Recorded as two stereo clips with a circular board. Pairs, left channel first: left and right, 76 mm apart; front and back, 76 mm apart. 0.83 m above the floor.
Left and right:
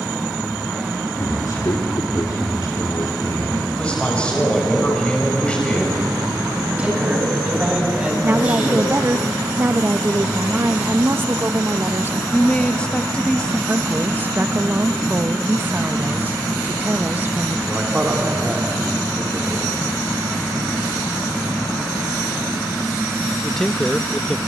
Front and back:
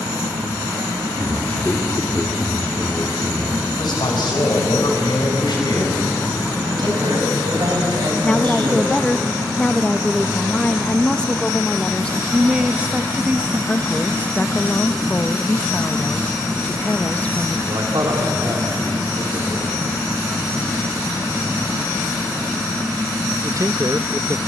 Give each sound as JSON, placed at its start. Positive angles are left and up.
{"t": 1.2, "sound": "a man speaking", "azimuth_deg": 65, "distance_m": 2.5}
{"t": 3.8, "sound": "a man speaking", "azimuth_deg": 15, "distance_m": 6.0}
{"t": 6.7, "sound": "a man speaking", "azimuth_deg": -165, "distance_m": 5.5}
{"t": 8.2, "sound": "a woman speaking", "azimuth_deg": -70, "distance_m": 0.8}
{"t": 12.3, "sound": "a woman speaking", "azimuth_deg": 140, "distance_m": 0.8}
{"t": 13.7, "sound": "a woman speaking", "azimuth_deg": -55, "distance_m": 0.9}
{"t": 17.7, "sound": "a man speaking", "azimuth_deg": -160, "distance_m": 2.5}
{"t": 23.4, "sound": "a man speaking", "azimuth_deg": 170, "distance_m": 0.5}